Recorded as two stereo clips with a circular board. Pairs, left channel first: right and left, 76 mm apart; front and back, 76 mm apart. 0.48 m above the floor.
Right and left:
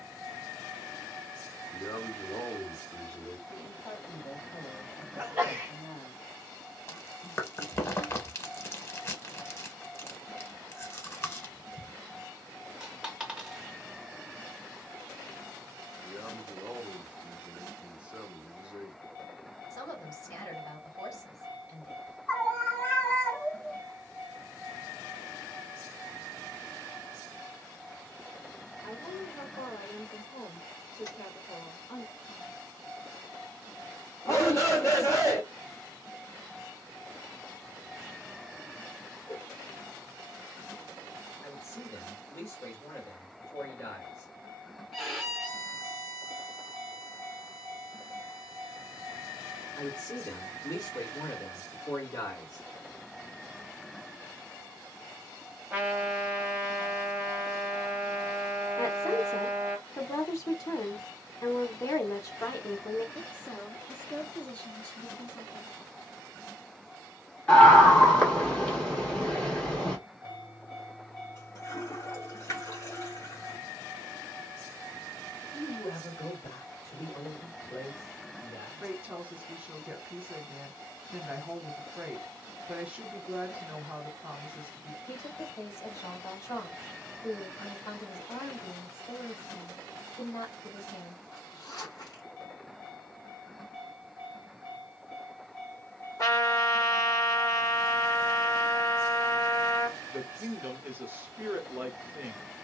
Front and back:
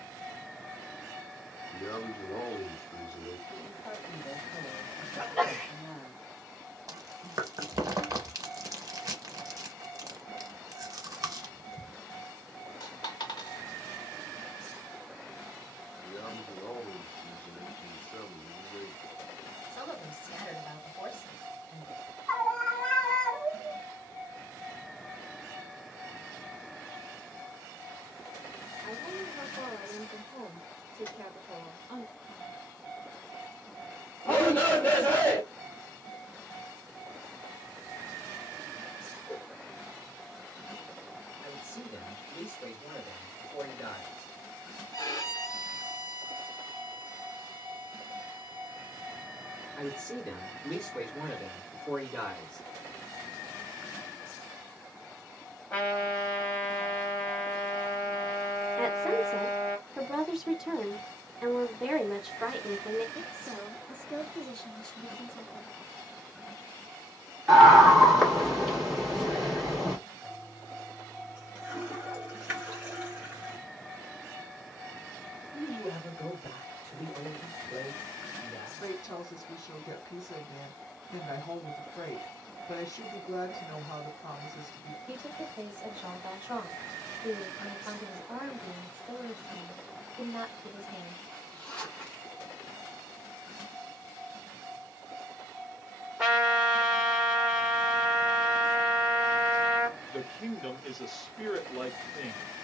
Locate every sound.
1.7 s a man speaking: 45° right, 1.6 m
3.5 s a woman speaking: 75° right, 1.7 m
5.2 s a sneeze: 75° left, 1.1 m
6.9 s chewing: 145° right, 0.7 m
12.8 s a dropped coin: 10° left, 0.9 m
16.0 s a man speaking: 30° left, 0.9 m
19.7 s a woman speaking: 60° right, 2 m
22.3 s a scream: 55° right, 1.2 m
28.8 s a woman speaking: 130° right, 1.5 m
31.1 s tapping: 60° right, 1.6 m
34.2 s a shout: 60° right, 1.5 m
39.3 s a whoosh: 60° right, 0.6 m
41.4 s a man speaking: 50° right, 1.8 m
44.9 s a violin: straight ahead, 1.0 m
49.8 s a man speaking: 75° right, 2.0 m
55.7 s a trumpet: 40° left, 1.3 m
58.8 s a woman speaking: 95° right, 0.9 m
63.1 s a woman speaking: 55° right, 1.1 m
67.5 s a scream: 95° right, 1.4 m
70.2 s a toilet flushing: 115° right, 1.6 m
75.5 s a man speaking: 80° right, 1.7 m
78.8 s a woman speaking: 15° left, 1.7 m
85.1 s a woman speaking: 115° right, 1.6 m
91.3 s a zipper: 70° right, 1.0 m
96.2 s a trumpet: 105° right, 1.3 m
100.1 s a man speaking: 85° left, 0.7 m